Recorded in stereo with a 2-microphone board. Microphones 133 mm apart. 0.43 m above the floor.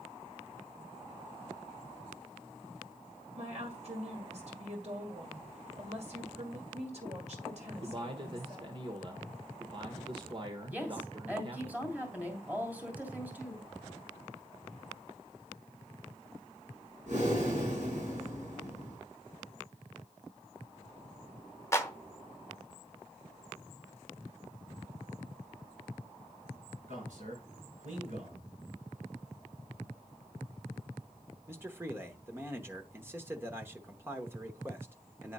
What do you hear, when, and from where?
3.4 s a woman speaking: 55° right (ahead or behind), 2.0 m
7.8 s a man speaking: 40° right (ahead or behind), 1.1 m
10.7 s a woman speaking: 10° right (ahead or behind), 2.5 m
17.1 s breathing: 70° right (ahead or behind), 4 m
21.7 s a clap: 20° left (ahead or behind), 1.0 m
26.9 s a man speaking: 70° right (ahead or behind), 4.5 m
31.5 s a man speaking: 15° right (ahead or behind), 1.0 m